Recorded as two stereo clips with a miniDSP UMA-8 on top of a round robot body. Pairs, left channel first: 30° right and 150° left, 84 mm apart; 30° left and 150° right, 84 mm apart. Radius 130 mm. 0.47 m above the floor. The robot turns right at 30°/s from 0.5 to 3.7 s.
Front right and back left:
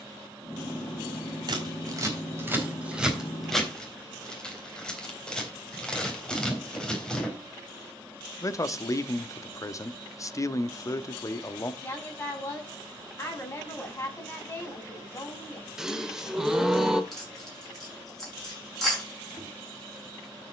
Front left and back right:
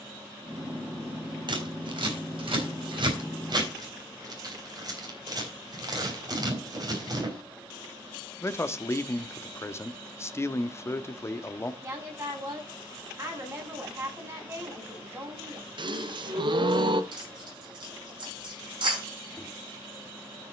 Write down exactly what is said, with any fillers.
Let us leave him to the present, stealing furtively along. Young as I was, I remember what happened that day like it was only yesterday.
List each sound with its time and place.
1.5 s scissors: 175° right, 4 m; by 7.4 s 110° right, 4 m
8.4 s a man speaking: 10° right, 1.2 m
11.8 s a woman speaking: 95° right, 5 m
15.8 s a gasp: 125° right, 1.2 m
17.1 s tearing paper: 115° right, 7.5 m
19.4 s a microwave: 120° left, 1.0 m